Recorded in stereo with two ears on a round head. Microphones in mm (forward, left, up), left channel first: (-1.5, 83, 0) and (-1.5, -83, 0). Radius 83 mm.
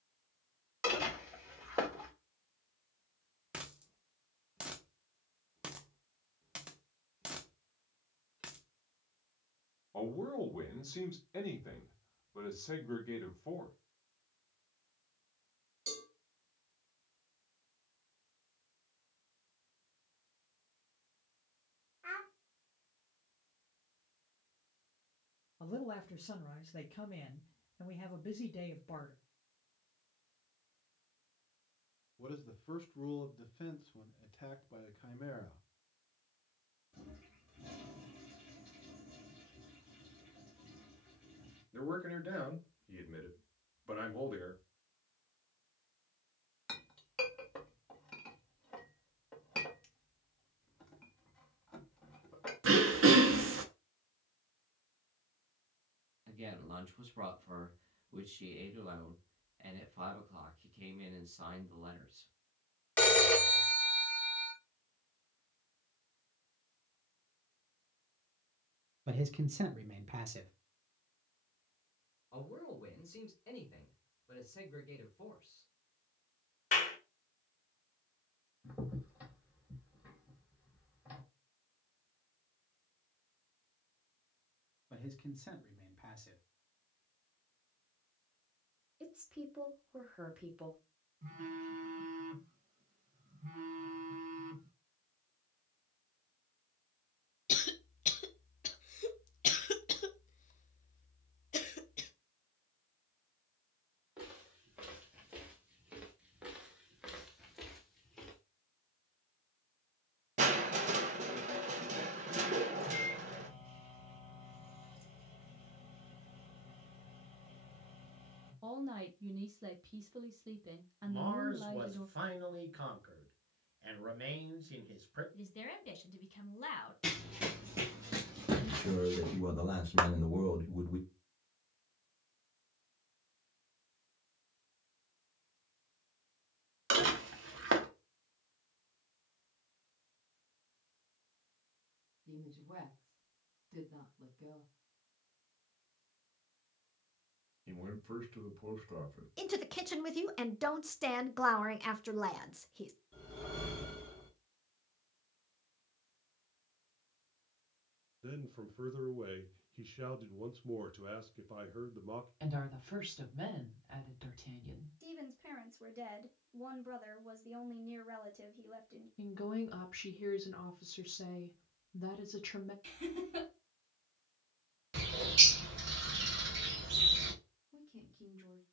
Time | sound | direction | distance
0.8 | dishes clattering | 15° right (ahead or behind) | 1.7 m
3.5 | a dropped coin | 5° right (ahead or behind) | 0.6 m
9.9 | a man speaking | 20° left (ahead or behind) | 1.4 m
15.9 | a cowbell | 35° right (ahead or behind) | 2.5 m
22.0 | a child speaking | 10° right (ahead or behind) | 1.7 m
25.6 | a man speaking | 35° left (ahead or behind) | 0.7 m
32.2 | a man speaking | 30° left (ahead or behind) | 0.8 m
36.9 | a toilet flushing | 10° right (ahead or behind) | 2 m
41.7 | a man speaking | 10° right (ahead or behind) | 1.6 m
46.7 | a clink | 5° left (ahead or behind) | 1.0 m
52.6 | throat clearing | 80° right | 0.7 m
56.3 | a man speaking | 35° right (ahead or behind) | 1.6 m
63.0 | a phone ringing | 10° left (ahead or behind) | 1.1 m
69.1 | a man speaking | 35° right (ahead or behind) | 0.6 m
72.3 | a man speaking | 15° left (ahead or behind) | 2.0 m
76.7 | a clap | 40° left (ahead or behind) | 1.1 m
78.6 | a crack | 10° right (ahead or behind) | 2.5 m
84.9 | a man speaking | 5° left (ahead or behind) | 1.6 m
89.0 | a woman speaking | 5° right (ahead or behind) | 1.3 m
91.2 | a phone buzzing | 45° right (ahead or behind) | 0.7 m
97.5 | a cough | 40° left (ahead or behind) | 0.7 m
104.2 | footsteps | 5° right (ahead or behind) | 2 m
110.4 | crushing | 40° right (ahead or behind) | 0.7 m
112.8 | a microwave | 35° right (ahead or behind) | 2.5 m
118.6 | a woman speaking | 20° right (ahead or behind) | 0.7 m
121.1 | a man speaking | 65° right (ahead or behind) | 1.2 m
125.3 | a woman speaking | 40° left (ahead or behind) | 1.1 m
127.0 | running footsteps | 5° left (ahead or behind) | 1.1 m
128.5 | a man speaking | 10° left (ahead or behind) | 1.4 m
130.0 | a clap | 25° right (ahead or behind) | 0.6 m
136.9 | dishes clattering | 70° right (ahead or behind) | 0.8 m
142.3 | a woman speaking | 55° right (ahead or behind) | 1.6 m
147.7 | a man speaking | 30° right (ahead or behind) | 1.7 m
149.4 | a woman speaking | centre (ahead or behind) | 0.5 m
153.1 | a whoosh | 5° left (ahead or behind) | 2 m
158.2 | a man speaking | 25° right (ahead or behind) | 0.6 m
162.4 | a woman speaking | 30° right (ahead or behind) | 2.5 m
165.0 | a woman speaking | 15° right (ahead or behind) | 1.0 m
169.2 | a woman speaking | 50° left (ahead or behind) | 0.7 m
172.8 | laughter | 35° right (ahead or behind) | 2.5 m
174.9 | a bird | 65° right (ahead or behind) | 1.0 m
177.7 | a woman speaking | 10° right (ahead or behind) | 1.8 m